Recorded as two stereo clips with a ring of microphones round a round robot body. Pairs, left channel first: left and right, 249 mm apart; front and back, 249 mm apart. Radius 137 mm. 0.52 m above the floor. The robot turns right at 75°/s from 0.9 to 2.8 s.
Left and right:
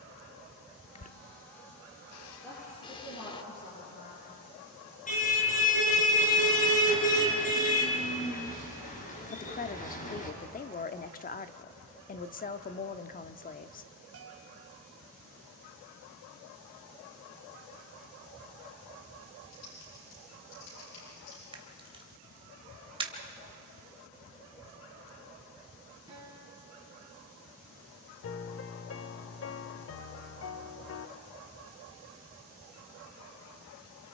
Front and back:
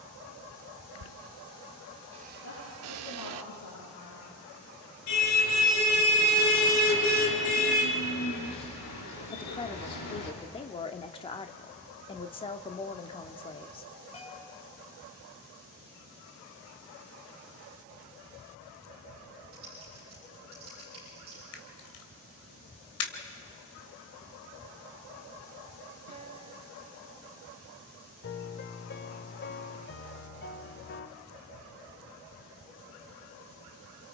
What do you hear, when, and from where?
0.9 s a squeak: 25° left, 0.6 m; by 3.4 s 160° left, 0.6 m
2.4 s a woman speaking: straight ahead, 8.5 m; by 4.3 s 30° left, 8.5 m
5.1 s a car horn: 30° left, 4.5 m
9.3 s a woman speaking: 55° left, 0.9 m
14.1 s a bell: 65° right, 3.5 m
19.5 s typing on a keyboard: 125° left, 9 m
21.5 s a camera shutter: 20° right, 2 m
26.1 s a guitar: 15° right, 5.5 m
28.2 s a piano: 50° left, 0.7 m